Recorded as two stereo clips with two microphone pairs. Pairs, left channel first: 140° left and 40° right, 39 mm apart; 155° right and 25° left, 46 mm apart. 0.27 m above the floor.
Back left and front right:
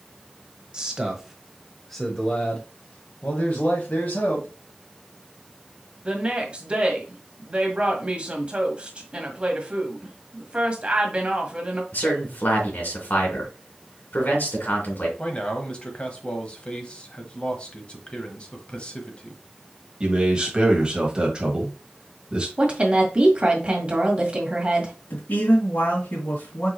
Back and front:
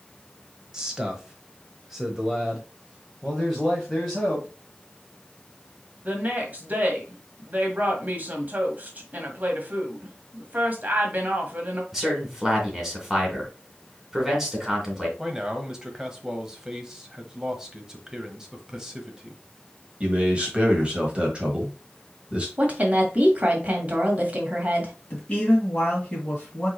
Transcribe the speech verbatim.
"Stuff," said the lad. "While there's life, there's hope." The next day, they brought me some toast and a plate of food. The first I'd been offered in a certain flabbiness of fiber prevents the contemplate. By now, Mister Caswell's face has lost its appearance of passivity. "You may spare yourself that trouble. This..." "What can that be?" cried Pandora, lifting her head. But even while he was what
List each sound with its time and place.
0.7 s a man speaking: 25° right, 1.2 m; by 4.5 s 125° left, 1.9 m
6.0 s a woman speaking: 5° left, 1.5 m
11.9 s a man speaking: 115° left, 2.5 m
15.2 s a man speaking: 95° left, 1.1 m
20.0 s a man speaking: 5° right, 1.6 m
22.6 s a woman speaking: straight ahead, 1.7 m
25.1 s a man speaking: 145° left, 2.5 m